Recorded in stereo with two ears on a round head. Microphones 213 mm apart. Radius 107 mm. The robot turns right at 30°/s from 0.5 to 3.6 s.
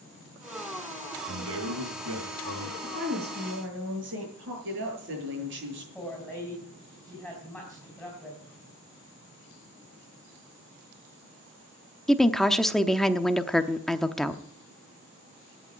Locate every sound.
1.3 s a man speaking: 125° right, 4 m; by 2.7 s 80° right, 4 m
2.8 s a woman speaking: 30° right (ahead or behind), 7.5 m; by 4.5 s 55° right (ahead or behind), 7.5 m
4.6 s a woman speaking: 55° right (ahead or behind), 8.5 m
6.0 s a woman speaking: centre (ahead or behind), 4.5 m
12.1 s a woman speaking: centre (ahead or behind), 0.7 m